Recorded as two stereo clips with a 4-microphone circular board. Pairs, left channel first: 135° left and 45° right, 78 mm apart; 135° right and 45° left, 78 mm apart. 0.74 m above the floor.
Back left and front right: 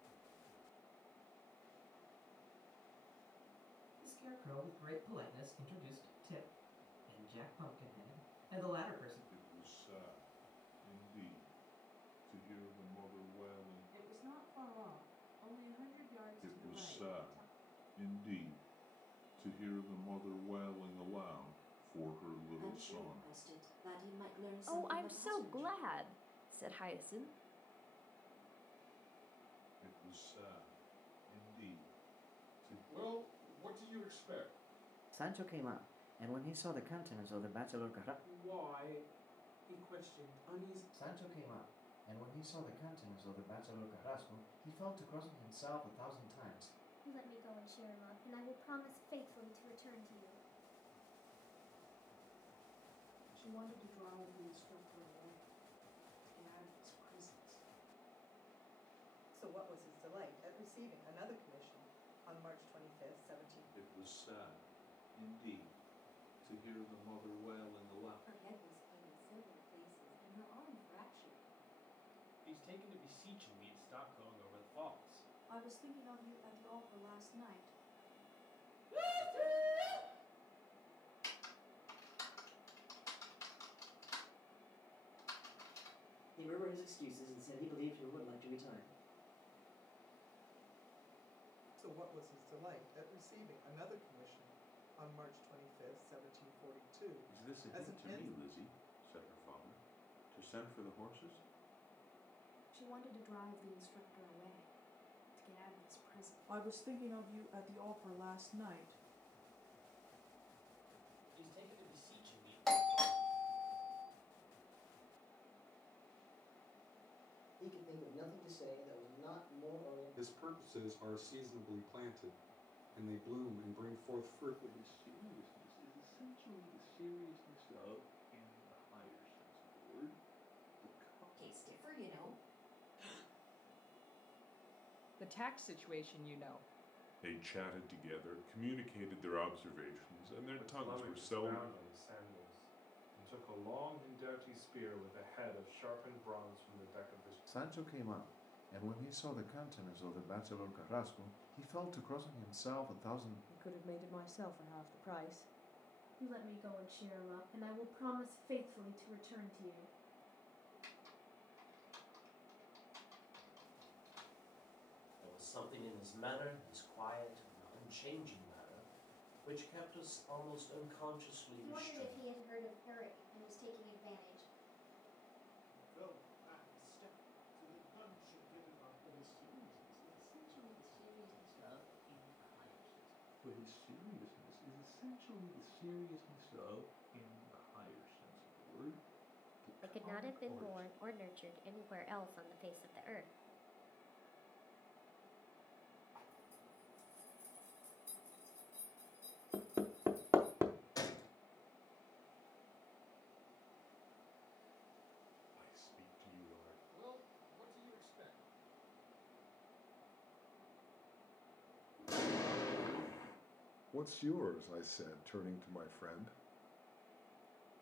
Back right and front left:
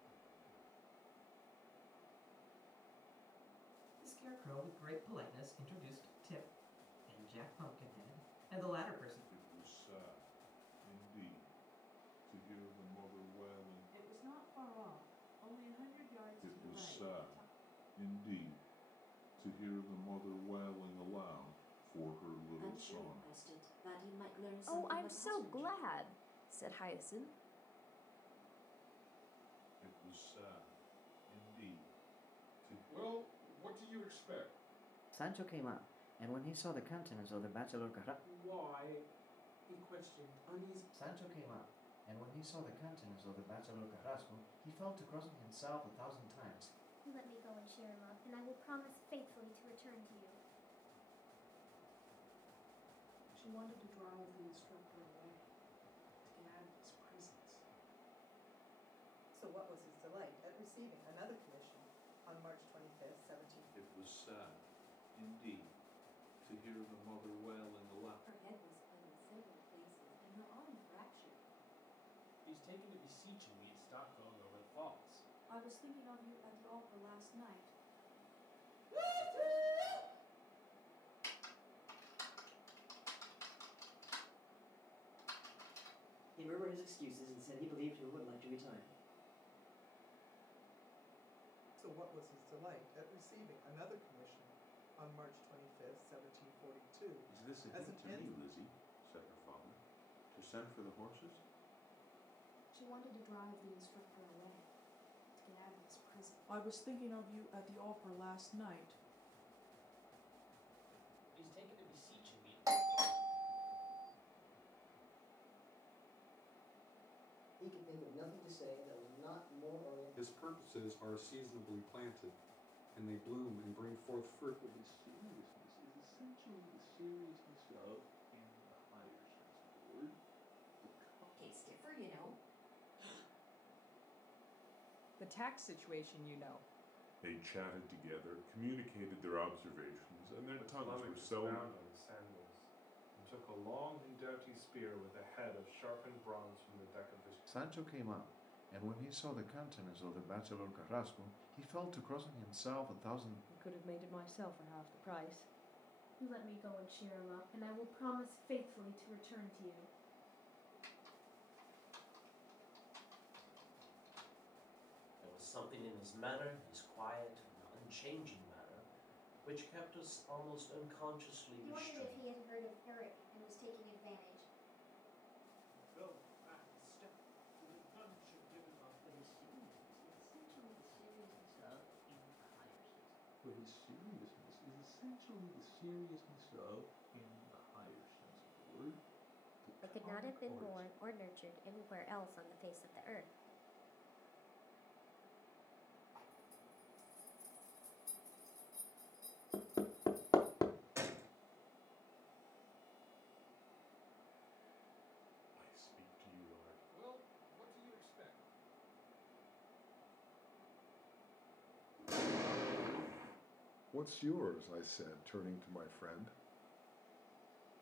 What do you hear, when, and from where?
4.0 s a man speaking: 40° right, 4.5 m
9.3 s a man speaking: 175° right, 1.2 m
13.9 s a woman speaking: 5° right, 4.5 m
16.4 s a man speaking: 135° right, 0.8 m
22.6 s a woman speaking: 75° right, 1.5 m
24.7 s a woman speaking: 105° right, 0.5 m
29.8 s a man speaking: 15° right, 3.5 m
32.9 s a man speaking: 15° right, 3.5 m
35.1 s a man speaking: 85° right, 0.8 m
38.2 s a woman speaking: straight ahead, 2.5 m
40.9 s a man speaking: 130° left, 3 m
47.0 s a woman speaking: 160° left, 1.1 m
53.4 s a woman speaking: 140° left, 3 m
59.3 s a woman speaking: 5° left, 3 m
63.7 s a man speaking: 155° left, 1.9 m
68.3 s a woman speaking: 175° left, 2 m
72.5 s a man speaking: 115° right, 1.7 m
75.5 s a woman speaking: 10° right, 1.6 m
78.9 s a scream: 25° left, 1.9 m
81.2 s typing on a keyboard: 175° left, 3 m
86.4 s a man speaking: 120° left, 1.7 m
91.8 s a woman speaking: 5° right, 1.6 m
97.3 s a man speaking: 175° right, 1.5 m
102.7 s a woman speaking: 165° right, 1.4 m
106.5 s a woman speaking: 55° right, 1.0 m
111.3 s a man speaking: 30° right, 4.5 m
112.7 s a doorbell: 50° left, 1.4 m
117.6 s a man speaking: 170° left, 3 m
120.2 s a man speaking: 65° right, 1.7 m
124.6 s a man speaking: 60° left, 1.2 m
131.4 s a woman speaking: 10° right, 3.5 m
133.0 s a gasp: 35° left, 1.2 m
135.2 s a woman speaking: 165° right, 0.7 m
137.2 s a man speaking: 50° left, 0.9 m
140.6 s a man speaking: 15° right, 3.5 m
147.5 s a man speaking: 120° left, 0.9 m
153.5 s a woman speaking: 160° left, 0.6 m
156.2 s a woman speaking: 75° right, 1.2 m
160.8 s typing on a keyboard: 5° right, 2.5 m
165.2 s a man speaking: 145° left, 3 m
171.6 s a woman speaking: 175° right, 3 m
175.7 s a man speaking: 140° left, 2.5 m
179.0 s a man speaking: 25° right, 4 m
183.4 s a man speaking: 10° left, 3 m
189.8 s a woman speaking: 105° right, 0.6 m
196.2 s a zipper: 10° left, 2.5 m
199.5 s hammering: 100° right, 0.7 m
200.9 s a gunshot: 100° left, 0.5 m
205.6 s a man speaking: 115° left, 1.8 m
206.9 s a man speaking: 25° right, 2.5 m
212.0 s an explosion: 95° left, 1.4 m
213.9 s a man speaking: 175° left, 0.7 m